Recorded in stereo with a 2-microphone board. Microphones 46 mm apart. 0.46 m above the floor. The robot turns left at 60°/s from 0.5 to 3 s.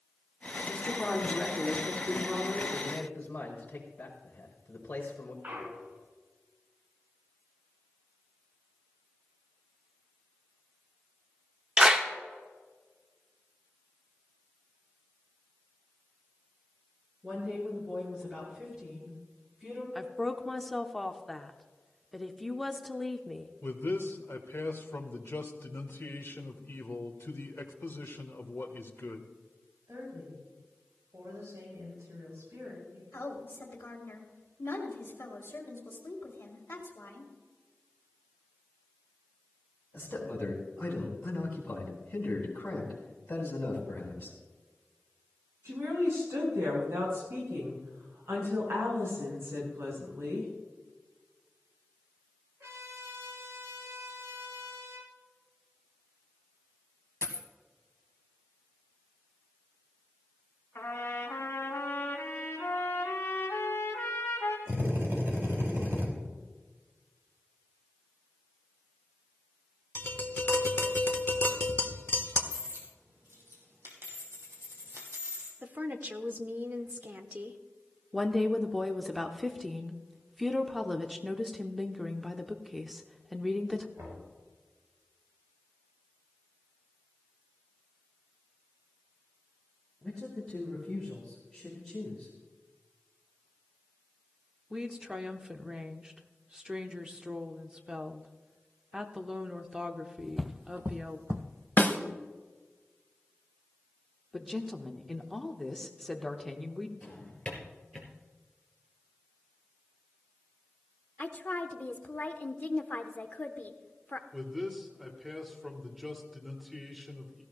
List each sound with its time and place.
0.7 s a woman speaking: 25° left (ahead or behind), 1.3 m; by 2.6 s 20° right (ahead or behind), 1.3 m
2.7 s a man speaking: 55° left (ahead or behind), 1.7 m; by 5.3 s 45° left (ahead or behind), 1.7 m
5.4 s a clunk: 40° right (ahead or behind), 2 m
11.8 s a clap: 20° right (ahead or behind), 1.0 m
17.2 s a woman speaking: 25° right (ahead or behind), 5.5 m
19.9 s a woman speaking: 5° left (ahead or behind), 0.7 m
23.6 s a man speaking: 55° left (ahead or behind), 1.2 m
29.9 s a woman speaking: 80° right, 6.5 m
33.1 s a woman speaking: 55° left (ahead or behind), 2 m
39.9 s a man speaking: 45° left (ahead or behind), 3.5 m
45.6 s a woman speaking: 70° right (ahead or behind), 6.5 m
52.6 s a trumpet: 80° right, 3 m
57.2 s a dropped coin: 80° left, 1.6 m
60.8 s a trumpet: 65° left (ahead or behind), 3 m
64.7 s a drill: 55° right (ahead or behind), 3.5 m
70.0 s tapping: 45° left (ahead or behind), 1.1 m
72.5 s a dropped coin: 60° right (ahead or behind), 3 m
75.6 s a woman speaking: 40° right (ahead or behind), 0.8 m
78.1 s a woman speaking: 5° right (ahead or behind), 0.7 m
84.0 s knocking: 75° right (ahead or behind), 6.5 m
90.0 s a man speaking: 20° left (ahead or behind), 3 m
94.7 s a woman speaking: 20° right (ahead or behind), 0.8 m
100.2 s footsteps: 10° left (ahead or behind), 0.6 m; by 101.7 s 70° right (ahead or behind), 1.3 m
101.8 s a snare drum: 40° left (ahead or behind), 0.8 m
104.3 s a woman speaking: 10° left (ahead or behind), 0.9 m
107.0 s a drawer: 25° left (ahead or behind), 2.5 m
111.2 s a woman speaking: 35° left (ahead or behind), 0.9 m
114.3 s a man speaking: 5° right (ahead or behind), 1.7 m